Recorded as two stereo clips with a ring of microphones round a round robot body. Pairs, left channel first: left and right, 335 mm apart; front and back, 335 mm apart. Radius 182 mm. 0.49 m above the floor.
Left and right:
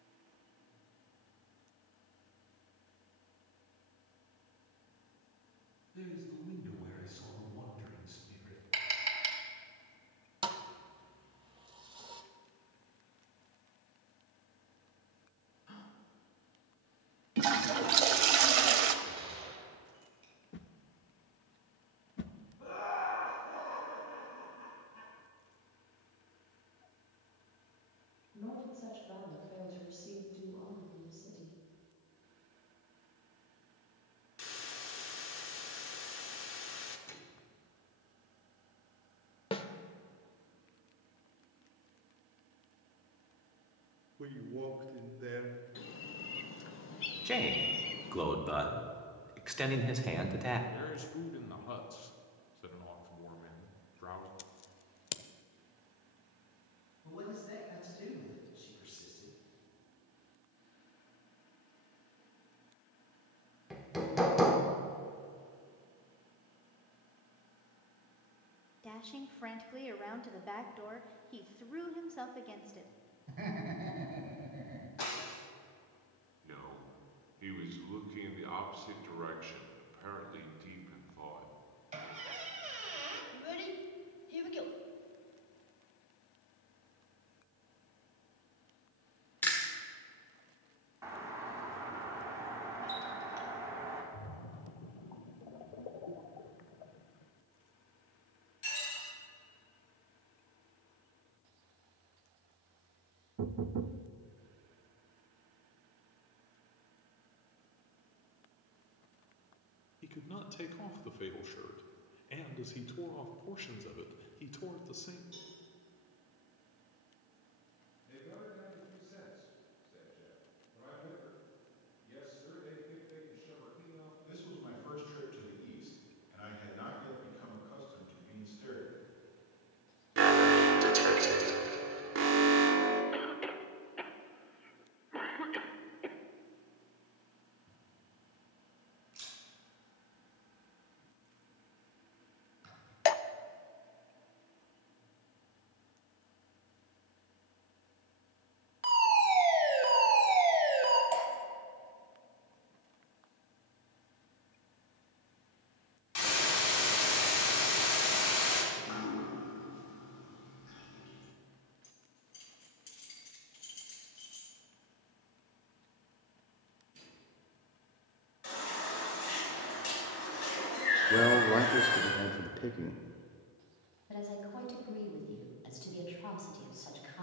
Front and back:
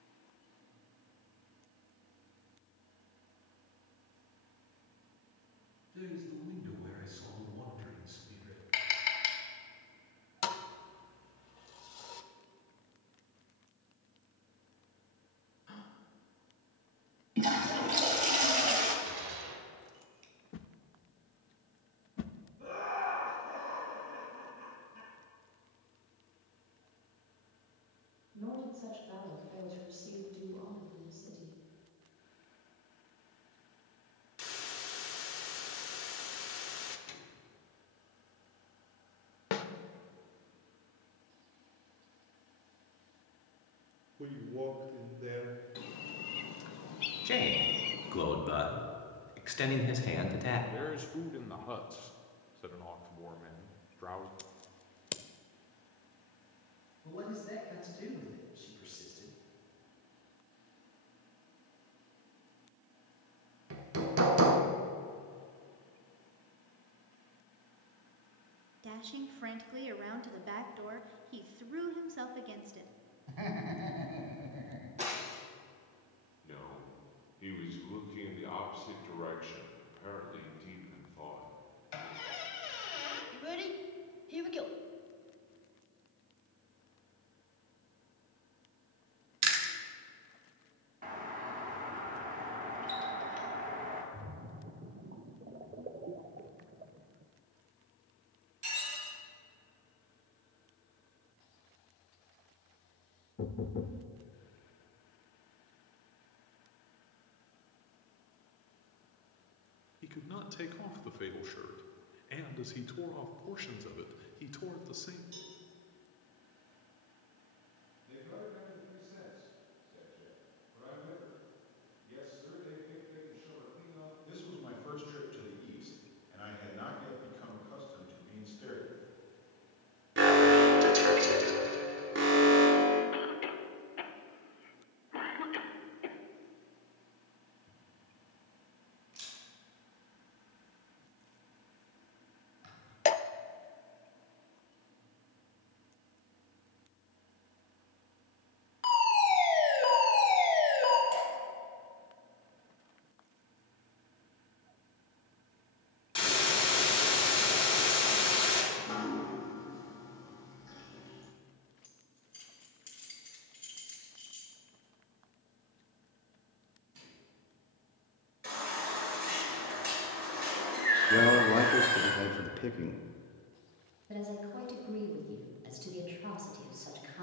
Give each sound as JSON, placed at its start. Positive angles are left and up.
{"t": 5.9, "sound": "a man speaking", "azimuth_deg": 135, "distance_m": 4.0}
{"t": 8.7, "sound": "tapping", "azimuth_deg": -20, "distance_m": 2.0}
{"t": 10.4, "sound": "a thud", "azimuth_deg": -15, "distance_m": 0.9}
{"t": 15.7, "sound": "a gasp", "azimuth_deg": 50, "distance_m": 1.7}
{"t": 17.4, "sound": "a toilet flushing", "azimuth_deg": -110, "distance_m": 0.9}
{"t": 19.0, "sound": "a gunshot", "azimuth_deg": -165, "distance_m": 1.2}
{"t": 20.5, "sound": "a whoosh", "azimuth_deg": 40, "distance_m": 0.6}
{"t": 22.6, "sound": "laughter", "azimuth_deg": 120, "distance_m": 4.5}
{"t": 28.3, "sound": "a woman speaking", "azimuth_deg": 170, "distance_m": 5.0}
{"t": 34.4, "sound": "a hiss", "azimuth_deg": 45, "distance_m": 1.1}
{"t": 37.1, "sound": "a microwave", "azimuth_deg": 10, "distance_m": 1.3}
{"t": 39.5, "sound": "a snare drum", "azimuth_deg": 15, "distance_m": 0.9}
{"t": 44.2, "sound": "a man speaking", "azimuth_deg": -120, "distance_m": 1.1}
{"t": 45.8, "sound": "a bird", "azimuth_deg": 35, "distance_m": 0.8}
{"t": 47.2, "sound": "a man speaking", "azimuth_deg": -5, "distance_m": 1.3}
{"t": 50.7, "sound": "a man speaking", "azimuth_deg": 85, "distance_m": 0.8}
{"t": 54.4, "sound": "scissors", "azimuth_deg": 85, "distance_m": 0.5}
{"t": 57.0, "sound": "a man speaking", "azimuth_deg": 65, "distance_m": 3.0}
{"t": 63.7, "sound": "hammering", "azimuth_deg": 180, "distance_m": 0.9}
{"t": 68.8, "sound": "a woman speaking", "azimuth_deg": 175, "distance_m": 0.8}
{"t": 73.3, "sound": "laughter", "azimuth_deg": -155, "distance_m": 1.8}
{"t": 75.0, "sound": "breaking glass", "azimuth_deg": 110, "distance_m": 3.5}
{"t": 76.4, "sound": "a man speaking", "azimuth_deg": -70, "distance_m": 1.7}
{"t": 81.9, "sound": "a squeak", "azimuth_deg": -20, "distance_m": 1.7}
{"t": 83.3, "sound": "a child speaking", "azimuth_deg": 90, "distance_m": 1.9}
{"t": 89.4, "sound": "chewing", "azimuth_deg": 175, "distance_m": 1.3}
{"t": 91.0, "sound": "a doorbell", "azimuth_deg": -160, "distance_m": 1.5}
{"t": 94.1, "sound": "a splash", "azimuth_deg": 115, "distance_m": 0.6}
{"t": 98.6, "sound": "dishes clattering", "azimuth_deg": 145, "distance_m": 5.5}
{"t": 103.4, "sound": "knocking", "azimuth_deg": -60, "distance_m": 0.6}
{"t": 110.0, "sound": "a man speaking", "azimuth_deg": 30, "distance_m": 1.1}
{"t": 115.3, "sound": "a cowbell", "azimuth_deg": 180, "distance_m": 3.0}
{"t": 118.0, "sound": "a man speaking", "azimuth_deg": 155, "distance_m": 4.5}
{"t": 124.2, "sound": "a man speaking", "azimuth_deg": 70, "distance_m": 3.5}
{"t": 130.2, "sound": "an alarm", "azimuth_deg": -130, "distance_m": 1.1}
{"t": 133.1, "sound": "a cough", "azimuth_deg": 0, "distance_m": 1.2}
{"t": 137.7, "sound": "a camera shutter", "azimuth_deg": -150, "distance_m": 5.0}
{"t": 143.1, "sound": "dripping", "azimuth_deg": 70, "distance_m": 0.5}
{"t": 148.8, "sound": "a fire alarm", "azimuth_deg": -40, "distance_m": 2.5}
{"t": 151.1, "sound": "dripping", "azimuth_deg": -125, "distance_m": 2.5}
{"t": 156.2, "sound": "a hiss", "azimuth_deg": 75, "distance_m": 3.5}
{"t": 158.7, "sound": "dripping", "azimuth_deg": 80, "distance_m": 1.5}
{"t": 161.8, "sound": "keys jangling", "azimuth_deg": 85, "distance_m": 4.0}
{"t": 166.9, "sound": "a microwave", "azimuth_deg": -160, "distance_m": 4.5}
{"t": 168.4, "sound": "a baby crying", "azimuth_deg": 120, "distance_m": 5.0}
{"t": 171.1, "sound": "a man speaking", "azimuth_deg": 30, "distance_m": 0.7}
{"t": 174.1, "sound": "a woman speaking", "azimuth_deg": 120, "distance_m": 3.0}